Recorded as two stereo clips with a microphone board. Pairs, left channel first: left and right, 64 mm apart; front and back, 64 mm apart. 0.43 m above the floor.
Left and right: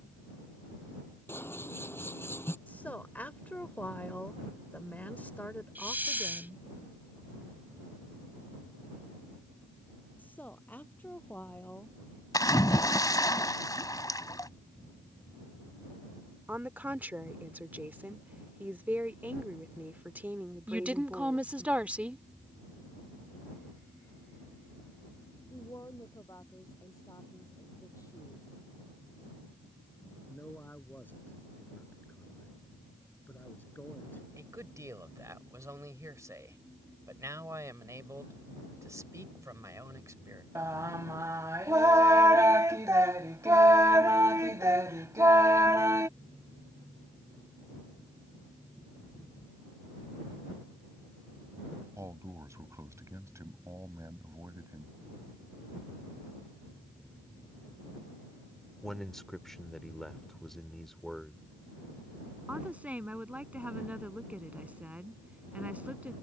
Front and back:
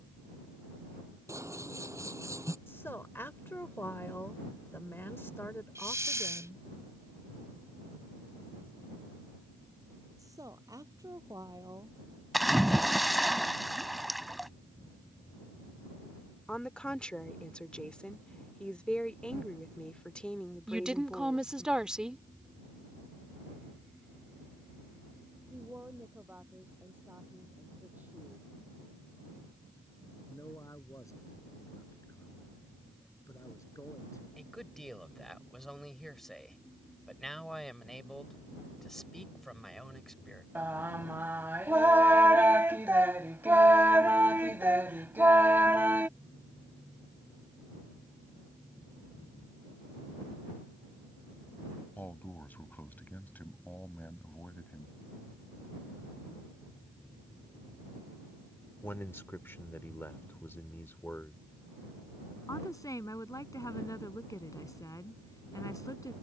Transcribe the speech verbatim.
So after a while, the man started off again. So after a while, On the contrary, answered Jason, he is very angry with me for taming the brazen You didn't bull. Call Missus Darcy? He wore knickerbockers and stockings and thick shoes. No, I wasn't, interrupted Conrad. But I was going to. A good deal of that was only hearsay, but now I am enabled to speak from my own experience. All doors were closed against him. All men avoided him. One inscription that he left was in these words. All the same, I would like to have another look at it, I said, and I slipped it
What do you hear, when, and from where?
1.3 s scissors: 140° left
2.7 s a woman speaking: 35° left
5.8 s a hiss: 145° right
10.2 s a woman speaking: 150° left
12.3 s a splash: 90° left
16.5 s a woman speaking: 60° right
20.7 s a woman speaking: 120° right
25.5 s a woman speaking: 115° left
30.3 s a man speaking: 30° left
34.4 s a man speaking: 85° right
40.5 s singing: 125° right
52.0 s a man speaking: 60° right
58.8 s a man speaking: 10° left
62.5 s a woman speaking: 25° right